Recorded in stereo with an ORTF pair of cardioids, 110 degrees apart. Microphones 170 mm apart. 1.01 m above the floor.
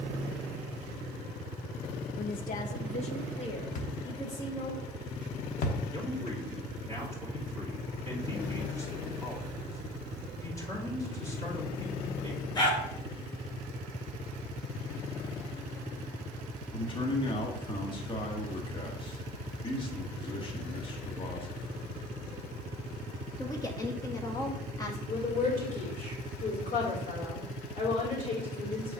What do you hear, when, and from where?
2.2 s a woman speaking: 65° left, 0.8 m; by 4.8 s 25° left, 1.9 m
3.8 s a thud: 50° left, 1.1 m
5.9 s a man speaking: 20° left, 2.5 m
12.6 s a dog barking: 25° left, 1.5 m
16.7 s a man speaking: 30° left, 1.4 m
23.4 s a woman speaking: 20° left, 1.3 m
25.1 s a woman speaking: 60° left, 3.5 m